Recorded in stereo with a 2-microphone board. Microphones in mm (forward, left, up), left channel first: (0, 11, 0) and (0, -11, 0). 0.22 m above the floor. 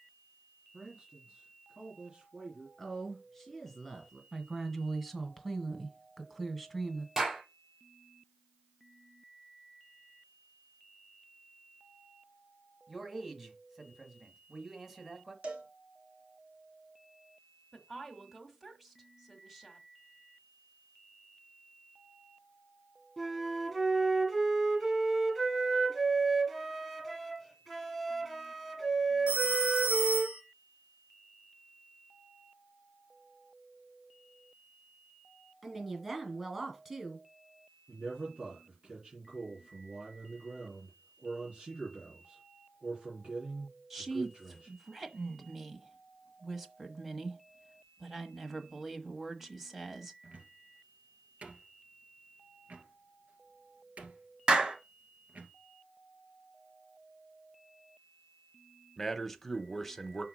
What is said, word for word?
For instance, call this waiter. Oh, she is lovely. I gradually saw plainly the clear stream that... Your age, said the president. Will you answer that question? But I will go first, said the shadow. And many of them well off, too. We never thought of catching cold from lying on the ground or on cedar boughs, or from getting She threatened me, whispered Minnie, but I never believe a word she says. Matters grew worse and worse.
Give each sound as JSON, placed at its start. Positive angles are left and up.
{"t": 0.7, "sound": "a man speaking", "side_deg": -40, "distance_m": 2.0}
{"t": 2.8, "sound": "a woman speaking", "side_deg": 0, "distance_m": 2.0}
{"t": 4.3, "sound": "a woman speaking", "side_deg": -5, "distance_m": 1.6}
{"t": 7.2, "sound": "a clap", "side_deg": -15, "distance_m": 4.5}
{"t": 12.9, "sound": "a man speaking", "side_deg": -15, "distance_m": 1.6}
{"t": 15.4, "sound": "a cowbell", "side_deg": -60, "distance_m": 2.5}
{"t": 17.7, "sound": "a woman speaking", "side_deg": -10, "distance_m": 1.6}
{"t": 23.2, "sound": "a flute", "side_deg": -5, "distance_m": 2.0}
{"t": 29.3, "sound": "a phone ringing", "side_deg": -45, "distance_m": 1.9}
{"t": 35.6, "sound": "a woman speaking", "side_deg": -15, "distance_m": 3.0}
{"t": 37.9, "sound": "a man speaking", "side_deg": -50, "distance_m": 3.5}
{"t": 43.9, "sound": "a woman speaking", "side_deg": -15, "distance_m": 1.0}
{"t": 50.2, "sound": "a cupboard door", "side_deg": -75, "distance_m": 1.8}
{"t": 54.5, "sound": "a clap", "side_deg": -40, "distance_m": 2.5}
{"t": 59.0, "sound": "a man speaking", "side_deg": 0, "distance_m": 1.1}